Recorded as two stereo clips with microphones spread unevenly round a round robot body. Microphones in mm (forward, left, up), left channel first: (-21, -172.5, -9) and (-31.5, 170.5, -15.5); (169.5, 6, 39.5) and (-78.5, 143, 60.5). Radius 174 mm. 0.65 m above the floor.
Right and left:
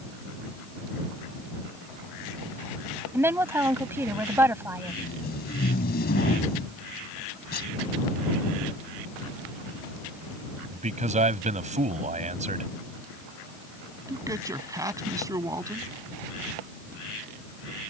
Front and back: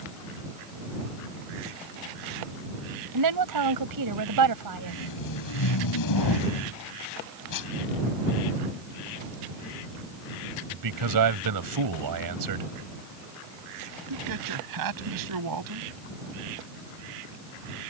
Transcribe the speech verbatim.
And then we'll tell Uncle Peter where the butterfly is. Because I've been a fool, I answered. You get your hat, Mister Walton?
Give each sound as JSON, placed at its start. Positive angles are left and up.
{"t": 3.1, "sound": "a woman speaking", "azimuth_deg": 175}
{"t": 4.9, "sound": "tape being pulled", "azimuth_deg": -25}
{"t": 10.7, "sound": "a man speaking", "azimuth_deg": 160}
{"t": 14.1, "sound": "a man speaking", "azimuth_deg": 170}